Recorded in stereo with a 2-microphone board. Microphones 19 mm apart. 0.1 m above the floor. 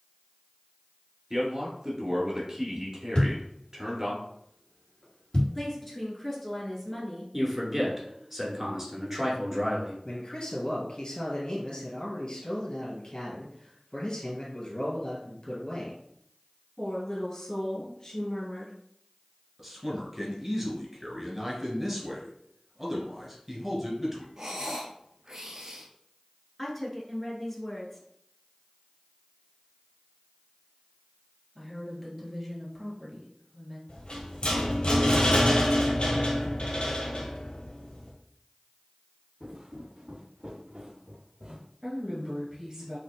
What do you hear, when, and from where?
1.3 s a man speaking: 35° right (ahead or behind), 1.3 m
3.1 s a thud: 55° left (ahead or behind), 1.7 m
5.5 s a woman speaking: 10° left (ahead or behind), 1.6 m
7.3 s a man speaking: 20° right (ahead or behind), 1.1 m
10.1 s a man speaking: 50° left (ahead or behind), 1.7 m
16.8 s a woman speaking: 35° left (ahead or behind), 1.6 m
19.6 s a man speaking: 20° right (ahead or behind), 1.4 m
24.4 s breathing: 30° right (ahead or behind), 0.6 m
26.6 s a woman speaking: 5° left (ahead or behind), 1.1 m
31.6 s a woman speaking: centre (ahead or behind), 1.6 m
33.9 s a rattle: 65° left (ahead or behind), 1.1 m
39.4 s footsteps: 40° right (ahead or behind), 1.1 m; by 41.7 s 75° right (ahead or behind), 1.6 m
41.8 s a woman speaking: 30° right (ahead or behind), 1.7 m